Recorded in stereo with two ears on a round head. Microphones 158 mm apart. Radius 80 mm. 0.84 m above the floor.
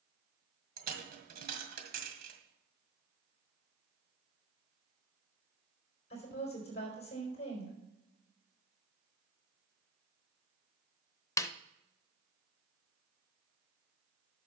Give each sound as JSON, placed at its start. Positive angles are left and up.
{"t": 0.8, "sound": "a dropped coin", "side_deg": -60, "distance_m": 2.0}
{"t": 6.1, "sound": "a woman speaking", "side_deg": 35, "distance_m": 4.5}
{"t": 11.4, "sound": "a snare drum", "side_deg": 15, "distance_m": 0.6}